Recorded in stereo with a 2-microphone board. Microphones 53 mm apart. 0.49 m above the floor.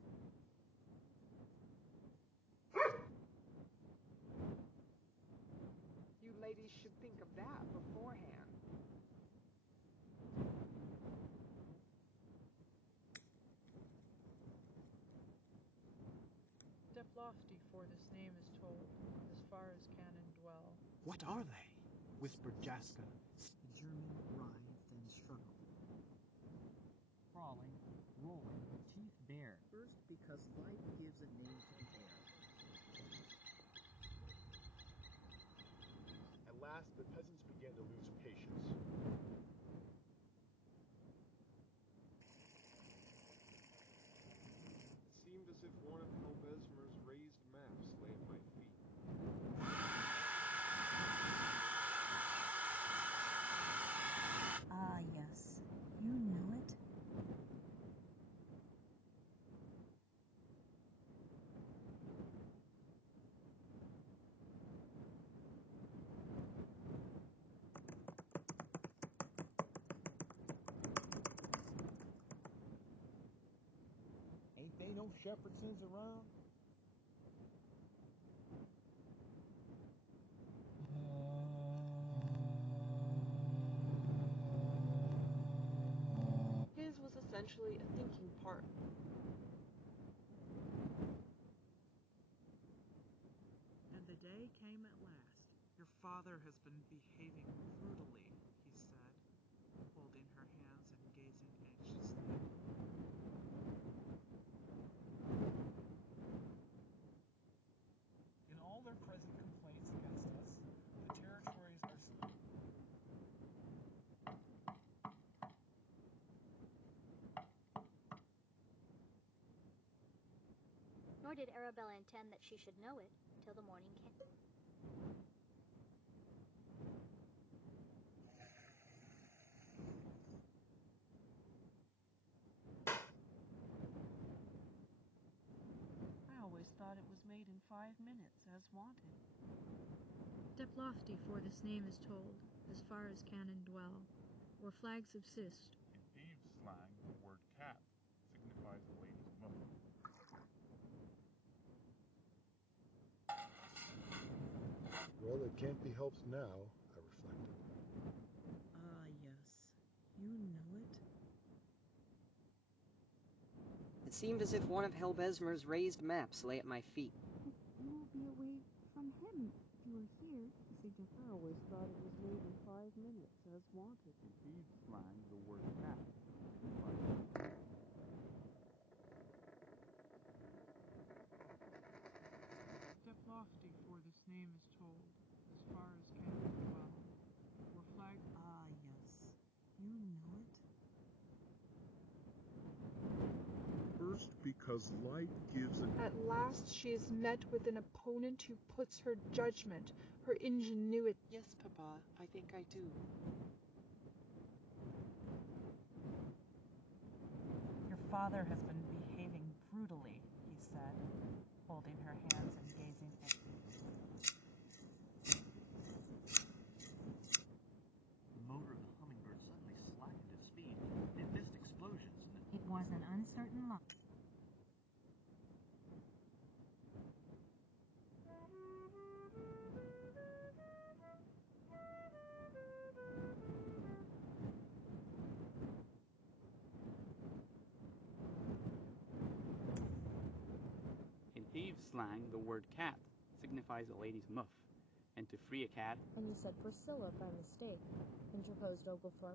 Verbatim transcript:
You ladies should think of that beforehand. Step lofty, for this name is told, as far as canon dwell. What are they? Whispered Jaska. The German writhed and struggled. Crawling, rolling, teeth bare. First, because life gives a name to the air. At last, the peasants began to lose patience. It seemed as if one of Helbesmer's raised maps lay at my feet. Ah, yes. You knew it? Ain't they no Shepherdsons around? His was essentially a thinking part. And the day came at last. Your father has been behaving brutally, he said, holding her hands and gazing anxiously. In all their present complaints against us, the territories are still... Nor did Arabella intend that she should know it till the morning came. I always thought it was made in five minutes, as wanted. Step lofty, for this name is told, as far as canon dwell, where flags subsist. In thieves' slang, the word cap signifies a lady's mother. Well, it can't be helped now, I reflected. Ah, yes. You knew it? It seemed as if one of Helbesmer's raised maps lay at my feet. You will be away from him if you were here, I always thought it was made in five minutes, as wanted. In thieves' slang, the word cap signifies... Step lofty, for this name is told, as far as canon dwell, where flag... Ah, yes. You know it? First, because light gives a... At last she is met with an opponent who puts her judgment, her ingenuity... Yes, Papa, I think I do. Your father has been behaving brutally, he said, holding her hands and gazing at The motor of the Hummingbird suddenly slackened its speed. It missed explosions. And it... it was an uncertain look. In thieves' slang, the word cat signifies a lady's muff, and to free a cat... And you said Priscilla by mistake, interposed Oglethorpe.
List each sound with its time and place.
2.7 s a dog barking: 20° left (ahead or behind)
6.2 s a woman speaking: 25° left (ahead or behind)
13.2 s a pop: 45° left (ahead or behind)
16.9 s a woman speaking: 25° right (ahead or behind)
21.1 s a man speaking: 20° right (ahead or behind)
23.6 s a man speaking: 80° left
27.3 s a man speaking: 40° right (ahead or behind)
29.7 s a man speaking: 80° right
31.4 s a bird: 35° right (ahead or behind)
36.5 s a man speaking: 10° left (ahead or behind)
42.2 s boiling: 70° right (ahead or behind)
45.0 s a man speaking: 30° left (ahead or behind)
49.6 s a hair dryer: 30° right (ahead or behind)
54.7 s a woman speaking: 75° right (ahead or behind)
67.8 s typing on a keyboard: 35° left (ahead or behind)
74.6 s a man speaking: 60° left (ahead or behind)
80.8 s singing: 10° right (ahead or behind)
86.8 s a woman speaking: 15° left (ahead or behind)
93.9 s a woman speaking: 50° right (ahead or behind)
95.8 s a woman speaking: 15° left (ahead or behind)
108.5 s a man speaking: 50° left (ahead or behind)
111.1 s knocking: 35° left (ahead or behind)
121.2 s a woman speaking: 15° right (ahead or behind)
124.2 s a cowbell: 70° right (ahead or behind)
128.2 s a toilet flushing: 55° right (ahead or behind)
132.9 s a clap: 55° left (ahead or behind)
136.3 s a woman speaking: 25° right (ahead or behind)
140.6 s a woman speaking: 5° left (ahead or behind)
145.9 s a man speaking: 5° left (ahead or behind)
150.0 s a splash: 65° left (ahead or behind)
153.3 s dishes clattering: 45° right (ahead or behind)
155.2 s a man speaking: 10° right (ahead or behind)
158.7 s a woman speaking: 10° left (ahead or behind)
164.1 s a man speaking: 5° right (ahead or behind)
167.4 s a woman speaking: 65° right (ahead or behind)
171.2 s a woman speaking: 60° left (ahead or behind)
174.2 s a man speaking: 35° right (ahead or behind)
177.3 s a dropped coin: 20° left (ahead or behind)
183.0 s a woman speaking: 35° right (ahead or behind)
188.3 s a woman speaking: 65° right (ahead or behind)
194.0 s a man speaking: 65° left (ahead or behind)
196.0 s a woman speaking: 20° right (ahead or behind)
201.3 s a woman speaking: 15° right (ahead or behind)
207.9 s a woman speaking: 5° right (ahead or behind)
212.3 s scissors: 65° left (ahead or behind)
218.3 s a man speaking: 40° left (ahead or behind)
222.5 s a woman speaking: 40° right (ahead or behind)
223.9 s breaking glass: 65° left (ahead or behind)
228.2 s a flute: 15° right (ahead or behind)
239.8 s a thud: 50° left (ahead or behind)
241.3 s a man speaking: 5° left (ahead or behind)
246.2 s a woman speaking: 70° left (ahead or behind)